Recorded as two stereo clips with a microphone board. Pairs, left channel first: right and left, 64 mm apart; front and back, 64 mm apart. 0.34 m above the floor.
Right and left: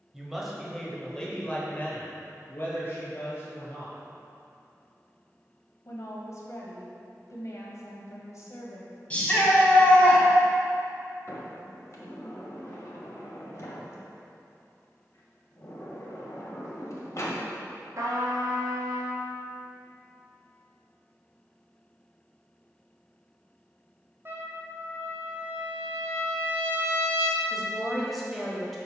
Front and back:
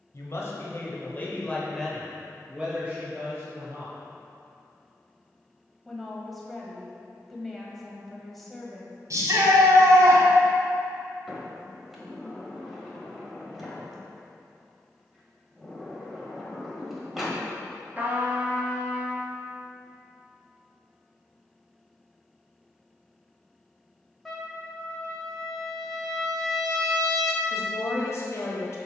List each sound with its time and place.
0.1 s a woman speaking: 5° left, 1.6 m; by 4.0 s 130° right, 2 m
5.8 s a woman speaking: 90° right, 1.5 m
9.1 s a shout: 160° right, 1.8 m
11.3 s a sliding door: 95° right, 1.5 m
18.0 s a trumpet: 115° left, 1.3 m
24.2 s a trumpet: 85° left, 1.1 m
27.5 s a woman speaking: straight ahead, 1.4 m